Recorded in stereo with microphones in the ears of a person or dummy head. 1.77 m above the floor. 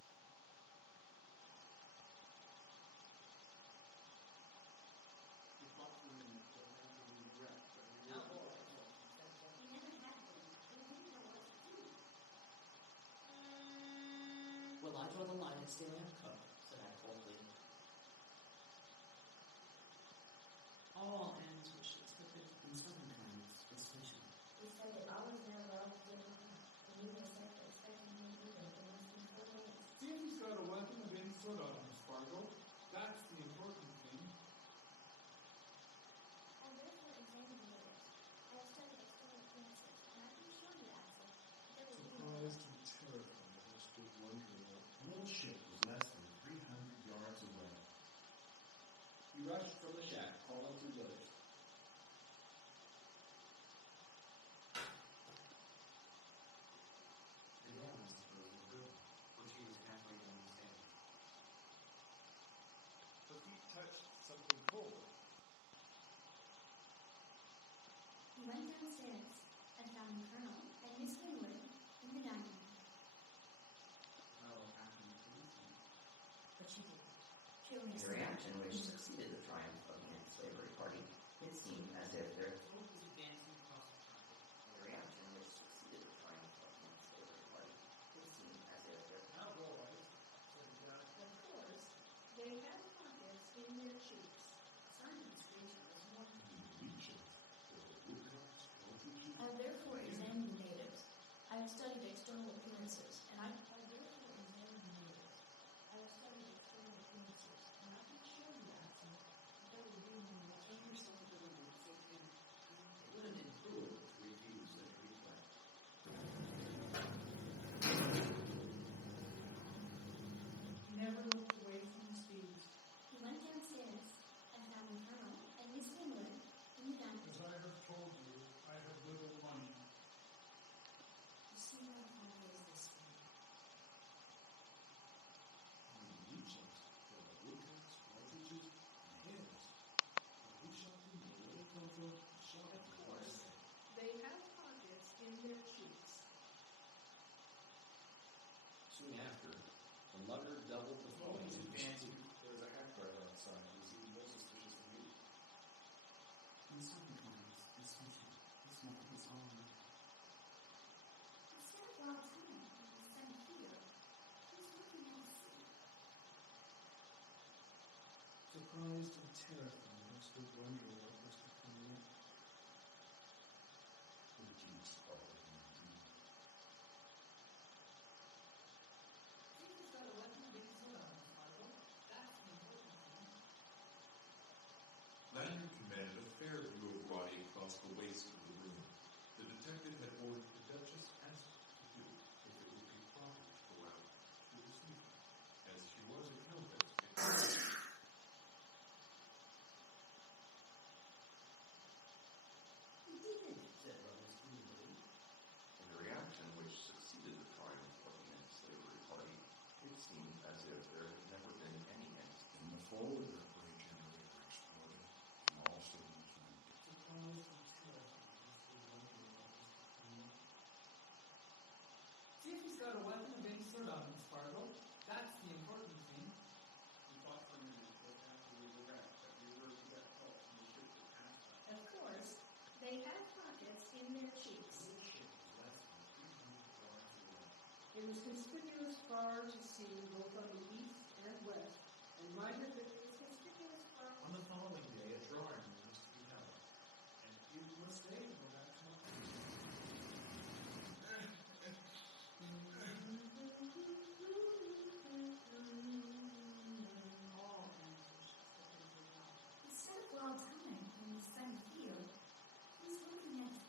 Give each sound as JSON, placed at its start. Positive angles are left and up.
{"t": 5.6, "sound": "a man speaking", "side_deg": -50, "distance_m": 1.1}
{"t": 8.0, "sound": "a man speaking", "side_deg": 25, "distance_m": 0.7}
{"t": 9.6, "sound": "a woman speaking", "side_deg": -25, "distance_m": 1.0}
{"t": 13.2, "sound": "a violin", "side_deg": 35, "distance_m": 0.7}
{"t": 14.8, "sound": "a woman speaking", "side_deg": 35, "distance_m": 1.1}
{"t": 20.9, "sound": "a woman speaking", "side_deg": -75, "distance_m": 0.6}
{"t": 22.6, "sound": "a man speaking", "side_deg": -40, "distance_m": 0.8}
{"t": 24.6, "sound": "a woman speaking", "side_deg": -25, "distance_m": 1.2}
{"t": 30.0, "sound": "a man speaking", "side_deg": -30, "distance_m": 1.0}
{"t": 36.6, "sound": "a woman speaking", "side_deg": 60, "distance_m": 0.8}
{"t": 41.9, "sound": "a man speaking", "side_deg": 50, "distance_m": 0.6}
{"t": 45.0, "sound": "a man speaking", "side_deg": 45, "distance_m": 1.7}
{"t": 49.3, "sound": "a man speaking", "side_deg": -30, "distance_m": 0.8}
{"t": 54.7, "sound": "a door slam", "side_deg": -25, "distance_m": 1.5}
{"t": 57.6, "sound": "a man speaking", "side_deg": 60, "distance_m": 1.4}
{"t": 63.3, "sound": "a man speaking", "side_deg": 25, "distance_m": 0.6}
{"t": 68.4, "sound": "a woman speaking", "side_deg": 15, "distance_m": 1.0}
{"t": 74.3, "sound": "a man speaking", "side_deg": 60, "distance_m": 1.0}
{"t": 76.6, "sound": "a woman speaking", "side_deg": -65, "distance_m": 0.8}
{"t": 77.9, "sound": "a man speaking", "side_deg": 30, "distance_m": 0.6}
{"t": 82.6, "sound": "a man speaking", "side_deg": 50, "distance_m": 1.8}
{"t": 84.7, "sound": "a man speaking", "side_deg": -45, "distance_m": 0.6}
{"t": 89.3, "sound": "a man speaking", "side_deg": -20, "distance_m": 1.4}
{"t": 91.2, "sound": "a woman speaking", "side_deg": 15, "distance_m": 0.8}
{"t": 94.9, "sound": "a woman speaking", "side_deg": 55, "distance_m": 1.1}
{"t": 96.3, "sound": "a man speaking", "side_deg": -50, "distance_m": 0.8}
{"t": 99.4, "sound": "a woman speaking", "side_deg": 60, "distance_m": 0.6}
{"t": 103.7, "sound": "a woman speaking", "side_deg": -25, "distance_m": 1.4}
{"t": 110.6, "sound": "a woman speaking", "side_deg": -40, "distance_m": 0.9}
{"t": 113.0, "sound": "a man speaking", "side_deg": 55, "distance_m": 1.5}
{"t": 116.0, "sound": "a buzzer", "side_deg": 60, "distance_m": 0.9}
{"t": 120.8, "sound": "a woman speaking", "side_deg": 50, "distance_m": 1.6}
{"t": 123.1, "sound": "a woman speaking", "side_deg": -30, "distance_m": 1.2}
{"t": 127.2, "sound": "a man speaking", "side_deg": 60, "distance_m": 1.5}
{"t": 131.5, "sound": "a woman speaking", "side_deg": 55, "distance_m": 1.2}
{"t": 135.9, "sound": "a man speaking", "side_deg": 50, "distance_m": 1.7}
{"t": 142.7, "sound": "a woman speaking", "side_deg": 55, "distance_m": 0.6}
{"t": 148.9, "sound": "a man speaking", "side_deg": -30, "distance_m": 0.6}
{"t": 151.1, "sound": "a man speaking", "side_deg": 70, "distance_m": 1.5}
{"t": 152.4, "sound": "a man speaking", "side_deg": -55, "distance_m": 0.9}
{"t": 156.7, "sound": "a man speaking", "side_deg": -20, "distance_m": 1.0}
{"t": 161.5, "sound": "a woman speaking", "side_deg": 55, "distance_m": 1.3}
{"t": 168.5, "sound": "a man speaking", "side_deg": 60, "distance_m": 0.7}
{"t": 174.4, "sound": "a man speaking", "side_deg": -10, "distance_m": 0.9}
{"t": 179.6, "sound": "a man speaking", "side_deg": 60, "distance_m": 1.4}
{"t": 185.3, "sound": "a man speaking", "side_deg": 70, "distance_m": 0.9}
{"t": 190.5, "sound": "a man speaking", "side_deg": 75, "distance_m": 0.9}
{"t": 197.2, "sound": "a gunshot", "side_deg": -65, "distance_m": 0.7}
{"t": 203.1, "sound": "a man speaking", "side_deg": 50, "distance_m": 1.0}
{"t": 205.8, "sound": "a man speaking", "side_deg": 20, "distance_m": 0.6}
{"t": 212.5, "sound": "a man speaking", "side_deg": -50, "distance_m": 0.5}
{"t": 216.8, "sound": "a man speaking", "side_deg": 45, "distance_m": 1.5}
{"t": 222.4, "sound": "a man speaking", "side_deg": 70, "distance_m": 1.3}
{"t": 227.1, "sound": "a man speaking", "side_deg": 75, "distance_m": 1.3}
{"t": 231.7, "sound": "a woman speaking", "side_deg": 45, "distance_m": 0.9}
{"t": 234.7, "sound": "a man speaking", "side_deg": 45, "distance_m": 1.4}
{"t": 237.9, "sound": "a woman speaking", "side_deg": -35, "distance_m": 0.8}
{"t": 242.9, "sound": "a woman speaking", "side_deg": -30, "distance_m": 1.2}
{"t": 244.2, "sound": "a man speaking", "side_deg": -55, "distance_m": 0.7}
{"t": 247.5, "sound": "a man speaking", "side_deg": -25, "distance_m": 0.9}
{"t": 249.0, "sound": "a hiss", "side_deg": 60, "distance_m": 1.5}
{"t": 251.0, "sound": "crying", "side_deg": -30, "distance_m": 0.6}
{"t": 252.4, "sound": "singing", "side_deg": 75, "distance_m": 1.3}
{"t": 257.3, "sound": "a woman speaking", "side_deg": 15, "distance_m": 0.9}
{"t": 259.6, "sound": "a woman speaking", "side_deg": 70, "distance_m": 1.4}